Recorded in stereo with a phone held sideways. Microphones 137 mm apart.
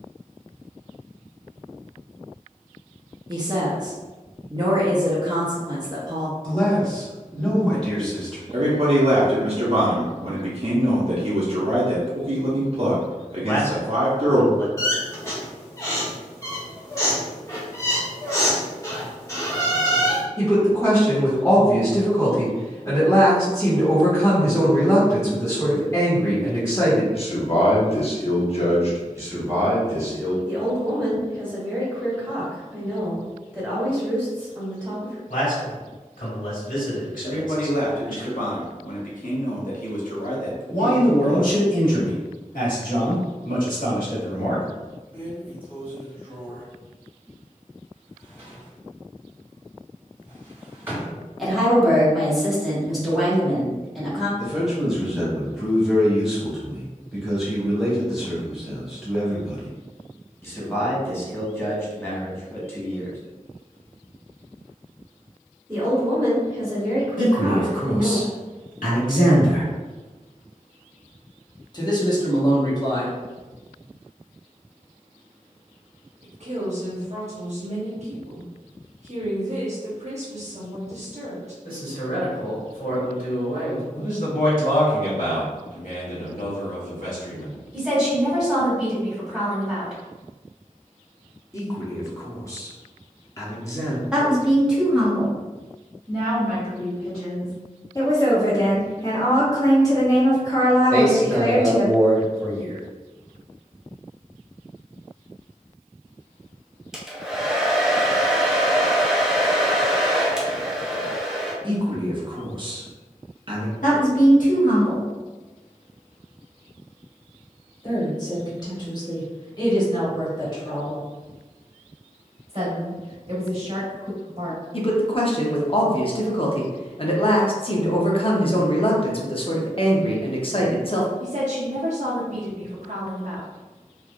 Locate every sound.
3.3 s a woman speaking: 30° right (ahead or behind), 0.6 m
6.4 s a man speaking: 5° left (ahead or behind), 1.4 m
8.5 s a man speaking: 50° right (ahead or behind), 0.6 m
13.4 s a man speaking: 20° left (ahead or behind), 0.8 m
14.8 s a squeak: 20° left (ahead or behind), 0.9 m
20.4 s a woman speaking: 20° left (ahead or behind), 1.1 m
27.1 s a man speaking: 50° left (ahead or behind), 0.9 m
29.1 s a man speaking: 20° right (ahead or behind), 0.9 m
30.4 s a woman speaking: 10° right (ahead or behind), 1.6 m
35.3 s a man speaking: 80° left, 1.8 m
37.2 s a man speaking: 75° left (ahead or behind), 1.0 m
40.7 s a man speaking: 85° left, 1.5 m
45.1 s a drawer: 15° right (ahead or behind), 1.5 m
51.4 s a woman speaking: centre (ahead or behind), 1.2 m
54.4 s a man speaking: centre (ahead or behind), 0.7 m
60.4 s a man speaking: 15° left (ahead or behind), 1.0 m
65.7 s a woman speaking: 20° right (ahead or behind), 1.4 m
67.2 s a man speaking: 85° left, 1.6 m
71.7 s a man speaking: 30° left (ahead or behind), 0.9 m
76.2 s a woman speaking: 55° right (ahead or behind), 0.7 m
81.6 s a man speaking: 80° left, 1.6 m
83.9 s a man speaking: 75° left (ahead or behind), 1.1 m
87.7 s a woman speaking: 10° right (ahead or behind), 1.7 m
91.5 s a man speaking: 25° left (ahead or behind), 0.7 m
94.1 s a woman speaking: 5° right (ahead or behind), 1.0 m
96.1 s a woman speaking: centre (ahead or behind), 1.3 m
98.0 s a woman speaking: 25° left (ahead or behind), 0.7 m
100.9 s a man speaking: 25° right (ahead or behind), 1.4 m
106.9 s a hair dryer: 5° right (ahead or behind), 0.6 m
111.6 s a man speaking: 35° right (ahead or behind), 0.9 m
113.8 s a woman speaking: 75° left (ahead or behind), 1.1 m
117.8 s a woman speaking: 30° left (ahead or behind), 1.3 m
122.5 s a woman speaking: 45° right (ahead or behind), 1.3 m
124.7 s a woman speaking: 40° left (ahead or behind), 0.6 m
131.2 s a woman speaking: 70° right (ahead or behind), 0.6 m